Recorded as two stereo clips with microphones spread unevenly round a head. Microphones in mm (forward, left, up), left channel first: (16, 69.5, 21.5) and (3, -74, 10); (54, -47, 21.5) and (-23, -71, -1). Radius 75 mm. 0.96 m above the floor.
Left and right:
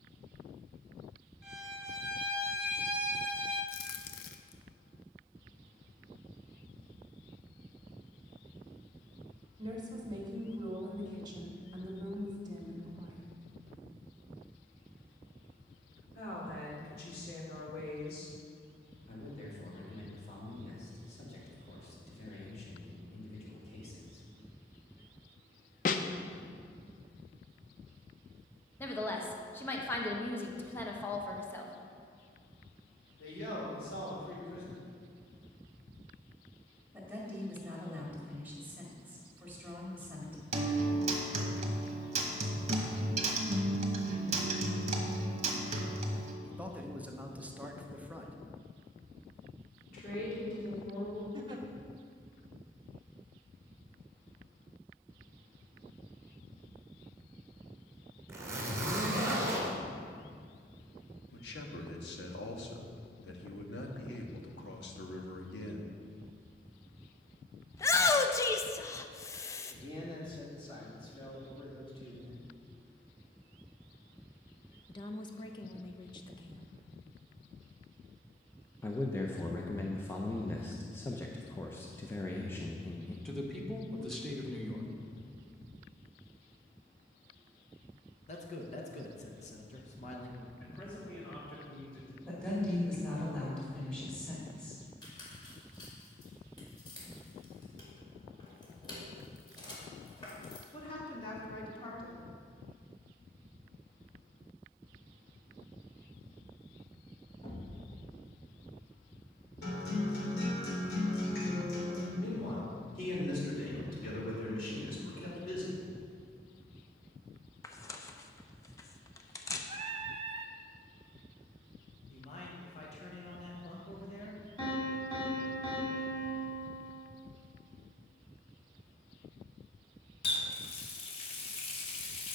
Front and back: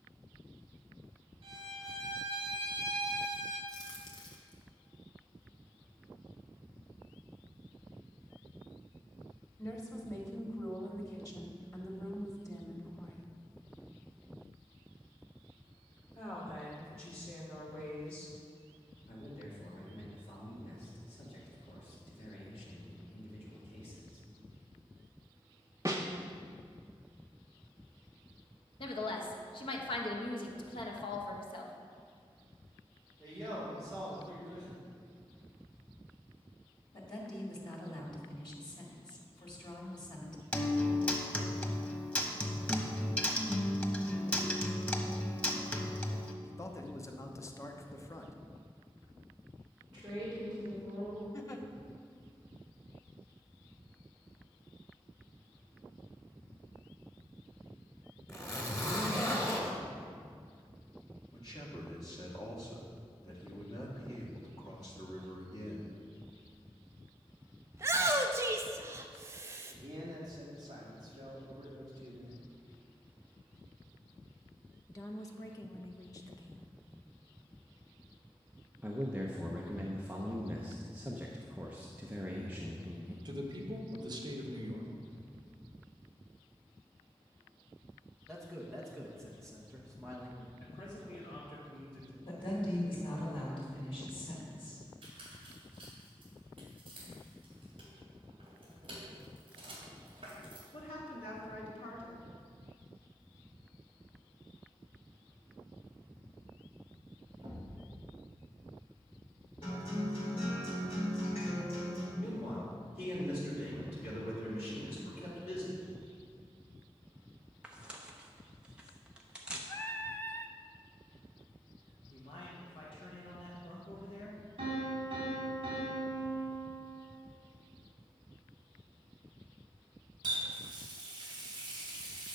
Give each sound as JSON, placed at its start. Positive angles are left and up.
{"t": 1.4, "sound": "a violin", "azimuth_deg": 180, "distance_m": 1.9}
{"t": 3.7, "sound": "a crack", "azimuth_deg": 65, "distance_m": 0.7}
{"t": 9.6, "sound": "a woman speaking", "azimuth_deg": -35, "distance_m": 1.8}
{"t": 16.1, "sound": "a woman speaking", "azimuth_deg": 65, "distance_m": 3.0}
{"t": 19.1, "sound": "a man speaking", "azimuth_deg": 40, "distance_m": 2.5}
{"t": 25.9, "sound": "a snare drum", "azimuth_deg": 120, "distance_m": 0.5}
{"t": 28.8, "sound": "a woman speaking", "azimuth_deg": 10, "distance_m": 1.2}
{"t": 33.2, "sound": "a man speaking", "azimuth_deg": 90, "distance_m": 4.0}
{"t": 36.9, "sound": "a woman speaking", "azimuth_deg": -20, "distance_m": 1.9}
{"t": 40.5, "sound": "a guitar", "azimuth_deg": -60, "distance_m": 1.3}
{"t": 46.4, "sound": "a man speaking", "azimuth_deg": -30, "distance_m": 0.9}
{"t": 49.9, "sound": "a woman speaking", "azimuth_deg": 115, "distance_m": 2.5}
{"t": 51.3, "sound": "a giggle", "azimuth_deg": -35, "distance_m": 1.1}
{"t": 58.3, "sound": "a zipper", "azimuth_deg": -25, "distance_m": 1.9}
{"t": 61.3, "sound": "a man speaking", "azimuth_deg": 80, "distance_m": 1.3}
{"t": 67.7, "sound": "a shout", "azimuth_deg": 155, "distance_m": 0.6}
{"t": 69.7, "sound": "a man speaking", "azimuth_deg": 145, "distance_m": 2.0}
{"t": 74.9, "sound": "a woman speaking", "azimuth_deg": 55, "distance_m": 0.7}
{"t": 78.8, "sound": "a man speaking", "azimuth_deg": 155, "distance_m": 0.6}
{"t": 83.2, "sound": "a man speaking", "azimuth_deg": 175, "distance_m": 1.3}
{"t": 88.3, "sound": "a man speaking", "azimuth_deg": 115, "distance_m": 1.0}
{"t": 90.6, "sound": "a man speaking", "azimuth_deg": 30, "distance_m": 1.9}
{"t": 92.2, "sound": "a woman speaking", "azimuth_deg": 5, "distance_m": 2.0}
{"t": 95.0, "sound": "a squeak", "azimuth_deg": 145, "distance_m": 2.0}
{"t": 100.7, "sound": "a woman speaking", "azimuth_deg": 25, "distance_m": 2.0}
{"t": 107.4, "sound": "a thud", "azimuth_deg": 130, "distance_m": 1.2}
{"t": 109.6, "sound": "a guitar", "azimuth_deg": 70, "distance_m": 3.0}
{"t": 112.2, "sound": "a man speaking", "azimuth_deg": 50, "distance_m": 4.0}
{"t": 117.6, "sound": "tearing paper", "azimuth_deg": 150, "distance_m": 0.7}
{"t": 119.7, "sound": "singing", "azimuth_deg": -45, "distance_m": 0.7}
{"t": 122.1, "sound": "a man speaking", "azimuth_deg": 45, "distance_m": 1.3}
{"t": 124.6, "sound": "a piano", "azimuth_deg": 150, "distance_m": 2.5}
{"t": 130.2, "sound": "a running tap", "azimuth_deg": 140, "distance_m": 1.0}